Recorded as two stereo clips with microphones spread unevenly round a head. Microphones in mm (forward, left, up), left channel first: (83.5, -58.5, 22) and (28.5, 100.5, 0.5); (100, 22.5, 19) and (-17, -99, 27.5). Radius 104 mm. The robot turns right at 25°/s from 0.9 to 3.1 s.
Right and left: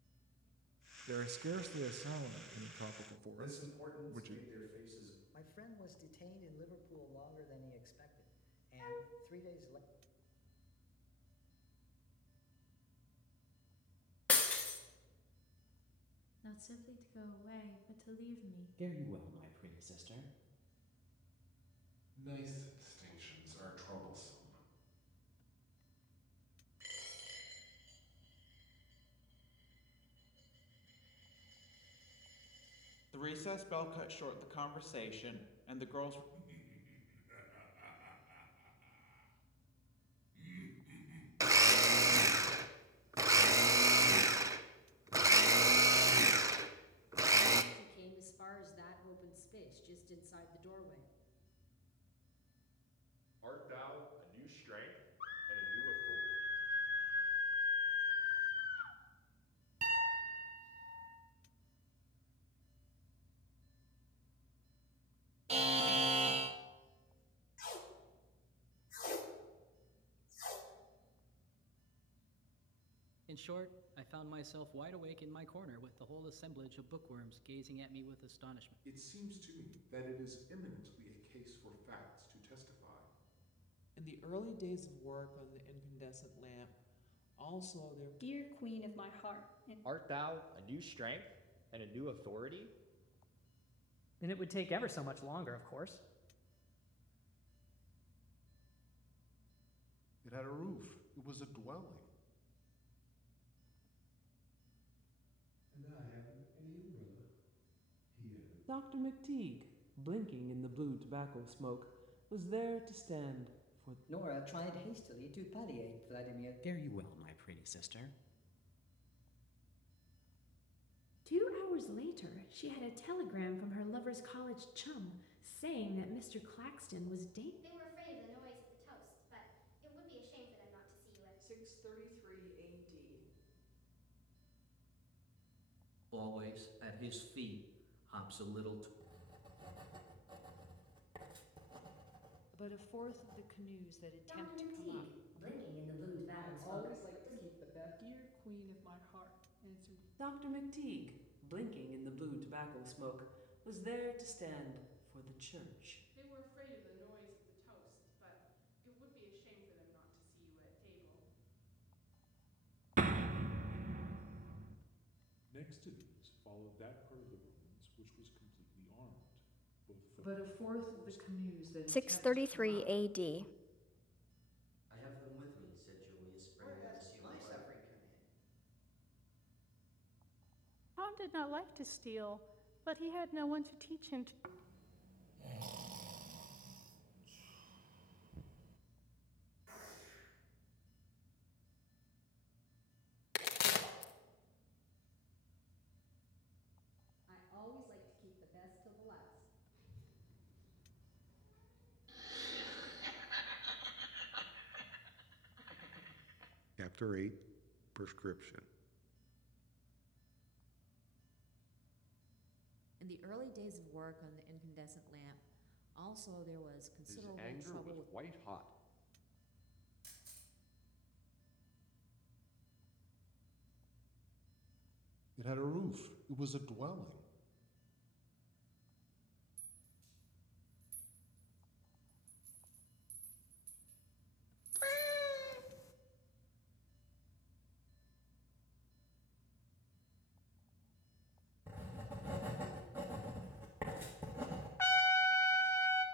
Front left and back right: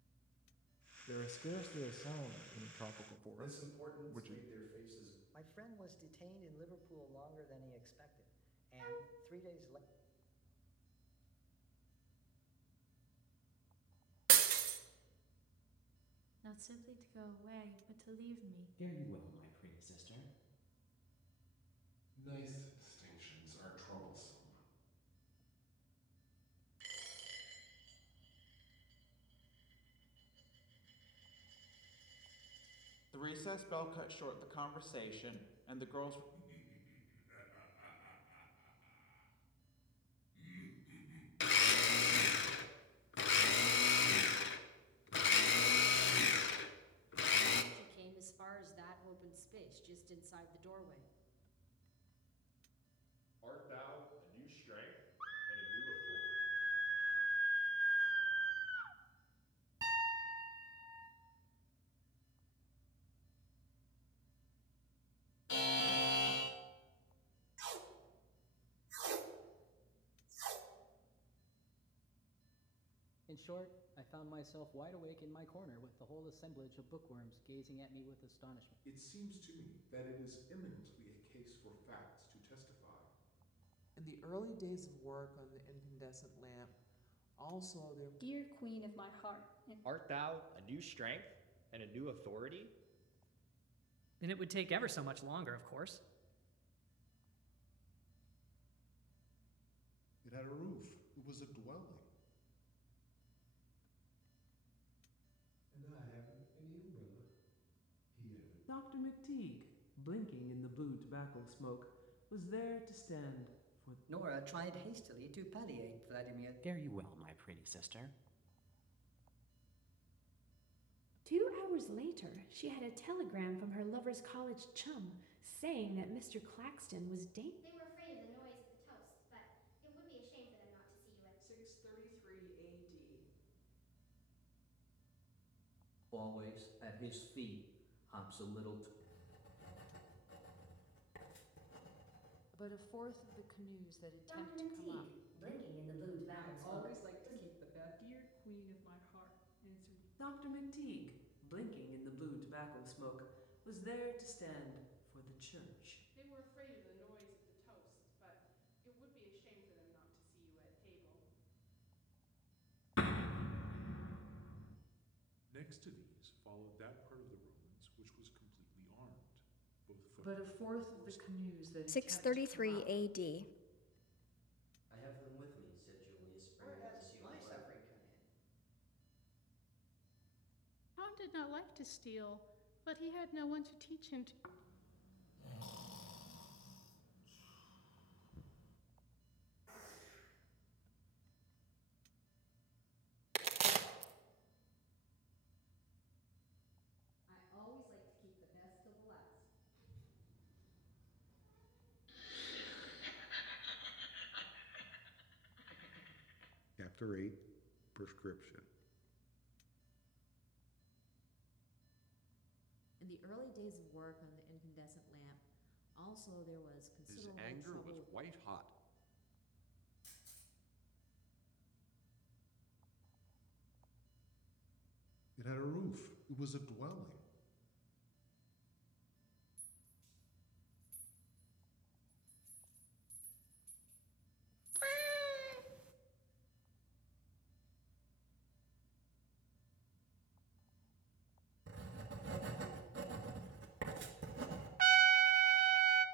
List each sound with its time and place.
1.1 s a man speaking: 90° left, 0.7 m; by 4.4 s 140° left, 0.7 m
3.4 s a man speaking: 140° left, 6 m
5.3 s a man speaking: 40° right, 1.7 m
8.8 s a flute: 140° right, 1.5 m
14.3 s breaking glass: 145° right, 1.1 m
16.4 s a woman speaking: 115° right, 0.9 m
18.8 s a woman speaking: 60° left, 1.4 m
22.1 s a man speaking: 90° left, 7.5 m
26.8 s a dropped coin: 170° right, 3 m
33.1 s a woman speaking: 15° right, 1.2 m
36.3 s laughter: 75° left, 4.5 m
41.4 s a blender: 35° left, 0.9 m
47.7 s a woman speaking: 120° right, 1.5 m
53.4 s a man speaking: 110° left, 3.5 m
55.2 s a scream: 45° right, 1.0 m
59.8 s a piano: 160° left, 1.8 m
65.5 s a buzzer: 55° left, 1.9 m
67.6 s tape being pulled: 125° right, 1.5 m
73.3 s a man speaking: 120° left, 0.5 m
78.8 s a man speaking: 90° left, 3.5 m
84.0 s a woman speaking: 25° right, 1.1 m
88.2 s a woman speaking: 15° right, 1.5 m
89.8 s a man speaking: 170° left, 0.7 m
94.2 s a man speaking: 145° right, 0.6 m
100.2 s a man speaking: 10° left, 1.4 m
105.7 s a man speaking: 160° left, 6 m
108.7 s a woman speaking: 50° left, 0.7 m
114.1 s a man speaking: 135° right, 1.3 m
116.6 s a woman speaking: 55° right, 0.8 m
121.3 s a woman speaking: 100° right, 0.8 m
127.6 s a woman speaking: 95° left, 7 m
131.4 s a woman speaking: 70° left, 5 m
136.1 s a man speaking: 125° left, 1.9 m
139.0 s writing: 45° left, 1.9 m
142.5 s a woman speaking: 20° right, 1.2 m
144.3 s a woman speaking: 160° left, 6 m
146.3 s a woman speaking: 150° right, 1.8 m
148.0 s a woman speaking: 45° left, 2 m
150.2 s a woman speaking: 65° left, 2.5 m
156.2 s a woman speaking: 135° left, 4 m
163.0 s an explosion: 65° left, 0.9 m
165.5 s a man speaking: 135° right, 1.4 m
170.2 s a woman speaking: 170° right, 3 m
171.9 s a woman speaking: 15° left, 0.5 m
174.9 s a man speaking: 100° left, 7 m
176.6 s a man speaking: 135° left, 4 m
181.0 s a woman speaking: 30° left, 0.6 m
184.4 s snoring: 70° left, 0.7 m
189.7 s a gunshot: 120° left, 7 m
193.3 s a crack: 90° right, 1.0 m
197.3 s a woman speaking: 85° left, 1.9 m
199.7 s a child speaking: 160° left, 3 m
202.1 s laughter: 40° left, 2 m
206.8 s a man speaking: 90° left, 0.5 m
213.0 s a woman speaking: 85° left, 0.8 m
217.1 s a man speaking: 155° right, 0.7 m
220.0 s a camera shutter: 85° left, 6 m
225.4 s a man speaking: 55° left, 1.0 m
229.6 s a rattle: 140° left, 4 m
234.8 s a cat meowing: 65° right, 0.7 m
241.7 s writing: 170° right, 1.5 m
244.8 s a trumpet: 140° right, 0.7 m